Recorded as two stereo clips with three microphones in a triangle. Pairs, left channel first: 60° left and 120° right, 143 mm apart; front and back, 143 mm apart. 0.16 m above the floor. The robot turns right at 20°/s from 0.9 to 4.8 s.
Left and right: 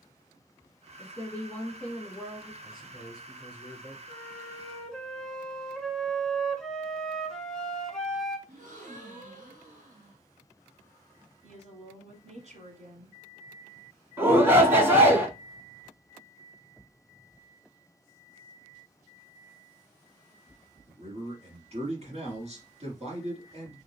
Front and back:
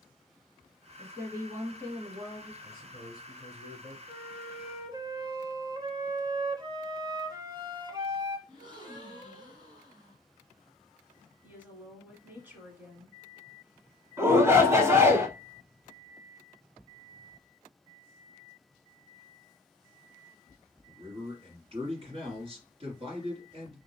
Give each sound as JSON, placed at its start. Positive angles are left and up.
{"t": 1.0, "sound": "a woman speaking", "azimuth_deg": 120, "distance_m": 1.9}
{"t": 2.6, "sound": "a man speaking", "azimuth_deg": 110, "distance_m": 2.5}
{"t": 4.1, "sound": "a flute", "azimuth_deg": 130, "distance_m": 0.7}
{"t": 8.5, "sound": "a gasp", "azimuth_deg": -130, "distance_m": 2.0}
{"t": 11.4, "sound": "a woman speaking", "azimuth_deg": -110, "distance_m": 1.8}
{"t": 14.2, "sound": "a shout", "azimuth_deg": -155, "distance_m": 1.2}
{"t": 20.9, "sound": "a man speaking", "azimuth_deg": -145, "distance_m": 1.9}